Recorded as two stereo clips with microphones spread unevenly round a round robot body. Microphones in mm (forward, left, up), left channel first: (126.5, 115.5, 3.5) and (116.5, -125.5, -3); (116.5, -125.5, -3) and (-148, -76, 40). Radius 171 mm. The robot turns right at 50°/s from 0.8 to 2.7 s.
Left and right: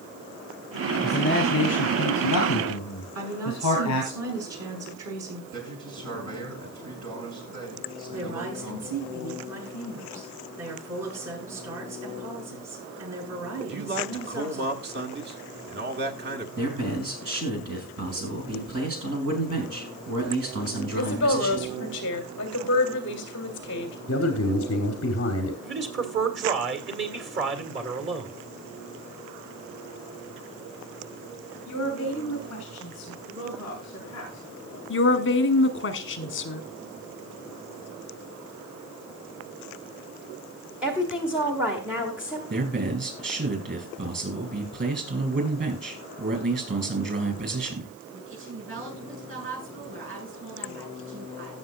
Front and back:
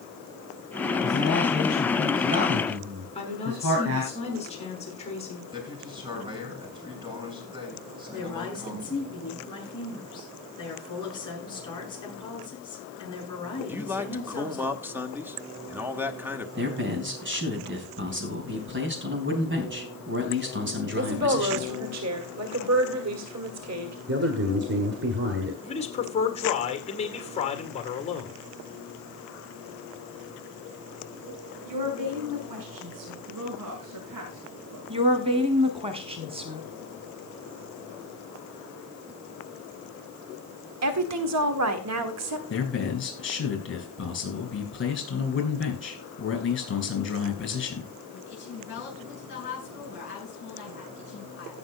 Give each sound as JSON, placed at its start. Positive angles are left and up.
{"t": 1.0, "sound": "a man speaking", "azimuth_deg": 35, "distance_m": 3.0}
{"t": 3.1, "sound": "a woman speaking", "azimuth_deg": -75, "distance_m": 5.5}
{"t": 5.5, "sound": "a man speaking", "azimuth_deg": -115, "distance_m": 6.0}
{"t": 8.1, "sound": "a woman speaking", "azimuth_deg": -85, "distance_m": 7.5}
{"t": 13.7, "sound": "a man speaking", "azimuth_deg": -100, "distance_m": 1.5}
{"t": 16.6, "sound": "a man speaking", "azimuth_deg": -145, "distance_m": 3.5}
{"t": 21.0, "sound": "a woman speaking", "azimuth_deg": 135, "distance_m": 2.0}
{"t": 24.1, "sound": "a man speaking", "azimuth_deg": 115, "distance_m": 1.3}
{"t": 25.6, "sound": "a man speaking", "azimuth_deg": -65, "distance_m": 2.0}
{"t": 31.6, "sound": "a woman speaking", "azimuth_deg": 140, "distance_m": 4.5}
{"t": 33.3, "sound": "a woman speaking", "azimuth_deg": 165, "distance_m": 7.0}
{"t": 34.9, "sound": "a woman speaking", "azimuth_deg": 95, "distance_m": 1.2}
{"t": 40.8, "sound": "a woman speaking", "azimuth_deg": -175, "distance_m": 1.7}
{"t": 42.5, "sound": "a man speaking", "azimuth_deg": -50, "distance_m": 5.5}
{"t": 48.1, "sound": "a woman speaking", "azimuth_deg": -60, "distance_m": 8.0}